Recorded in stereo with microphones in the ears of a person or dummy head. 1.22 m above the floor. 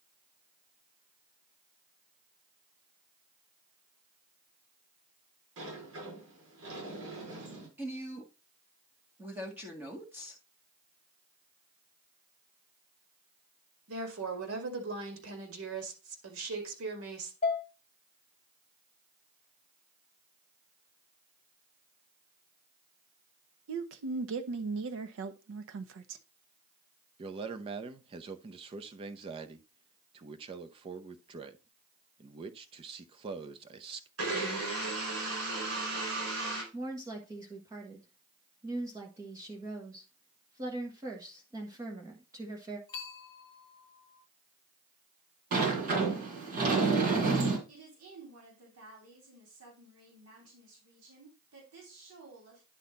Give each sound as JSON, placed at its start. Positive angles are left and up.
{"t": 5.6, "sound": "a sliding door", "side_deg": -75, "distance_m": 6.0}
{"t": 7.8, "sound": "a woman speaking", "side_deg": -10, "distance_m": 1.9}
{"t": 13.9, "sound": "a woman speaking", "side_deg": -75, "distance_m": 2.0}
{"t": 17.4, "sound": "dishes clattering", "side_deg": 35, "distance_m": 1.4}
{"t": 23.7, "sound": "a woman speaking", "side_deg": -75, "distance_m": 0.9}
{"t": 27.2, "sound": "a man speaking", "side_deg": -30, "distance_m": 0.8}
{"t": 34.2, "sound": "a blender", "side_deg": -90, "distance_m": 5.0}
{"t": 36.7, "sound": "a woman speaking", "side_deg": -20, "distance_m": 1.4}
{"t": 42.9, "sound": "a bell", "side_deg": 25, "distance_m": 1.9}
{"t": 45.5, "sound": "a sliding door", "side_deg": -45, "distance_m": 3.0}
{"t": 47.7, "sound": "a woman speaking", "side_deg": -80, "distance_m": 3.5}